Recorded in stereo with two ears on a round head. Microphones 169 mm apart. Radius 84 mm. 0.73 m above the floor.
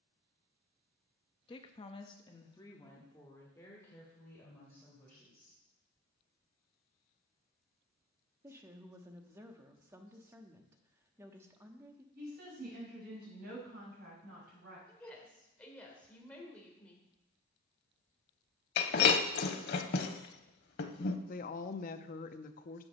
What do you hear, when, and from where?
1.5 s a woman speaking: 25° left (ahead or behind), 0.7 m; by 5.6 s 10° left (ahead or behind), 4 m
8.4 s a woman speaking: 15° right (ahead or behind), 1.0 m
12.2 s a woman speaking: 50° right (ahead or behind), 5 m
14.9 s a woman speaking: 5° left (ahead or behind), 2.5 m
18.8 s breaking glass: 60° left (ahead or behind), 0.9 m
21.3 s a woman speaking: 45° left (ahead or behind), 0.7 m